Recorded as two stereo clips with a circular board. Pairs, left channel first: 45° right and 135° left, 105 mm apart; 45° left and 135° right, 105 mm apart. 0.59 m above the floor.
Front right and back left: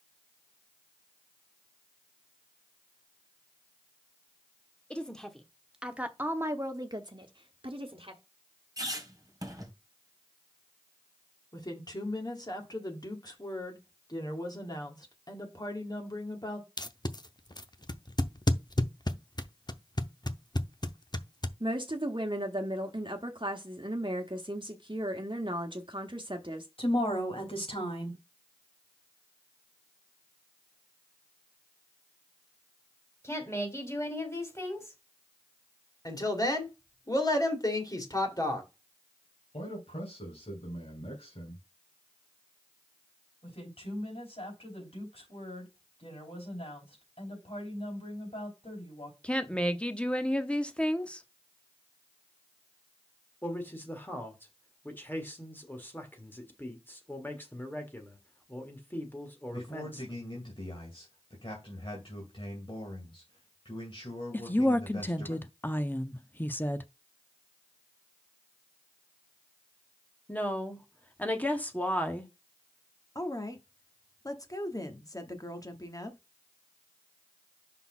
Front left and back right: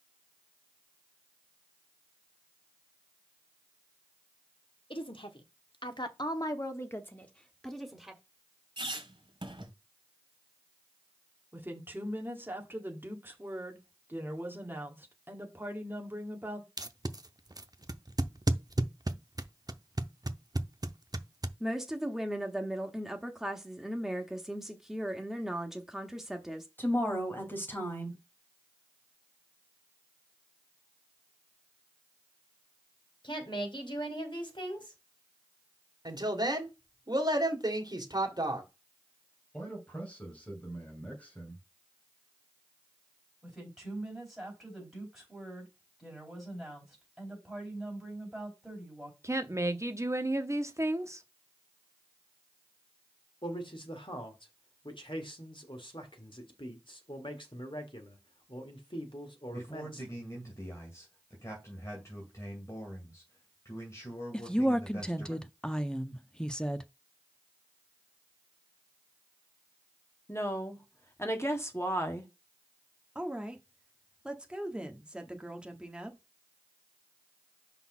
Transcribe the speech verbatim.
It isn't heavy. I've got all my worldly goods in it, but it isn't heavy. Within two minutes after the Duke's word, dinner was announced, and a party numbering about... Most of the women of the middle and upper classes in America seem secure in their knowledge of contraceptives. Tomorrow at this time. Can't Maggie do any of these things? Until then, we'll let him think he's top dog. Quite oppressive, said the man next to him. Within two minutes after the Duke's word, dinner was announced, and a party numbering about thirty walked. Can't Maggie do any of these things? Or it is the heart, which hastens or slackens its beats, or makes them irregular, or enfeebles or augments. Before digging into the ice, the captain had to obtain borings to ensure... If you are contented, I am, he said. No, and I guess why. All right, let's go then, said the girl, jumping up.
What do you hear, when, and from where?
4.9 s a woman speaking: 35° left, 1.3 m; by 8.2 s 140° left, 1.3 m
8.8 s a squeak: 170° right, 1.5 m
11.5 s a woman speaking: 75° right, 1.6 m
16.8 s tape being pulled: 85° right, 0.6 m
21.6 s a woman speaking: 140° left, 1.0 m
26.8 s a woman speaking: 25° right, 3 m
33.2 s a woman speaking: 15° left, 2.5 m
36.0 s a woman speaking: 95° right, 2 m
39.5 s a man speaking: 30° right, 3 m
43.4 s a woman speaking: 50° right, 4.5 m
49.2 s a woman speaking: 115° right, 0.9 m
53.4 s a man speaking: 25° left, 1.6 m
59.5 s a man speaking: 15° right, 2.5 m
64.3 s a woman speaking: 20° right, 0.6 m
70.3 s a woman speaking: 15° left, 1.3 m
73.2 s a woman speaking: 60° right, 1.2 m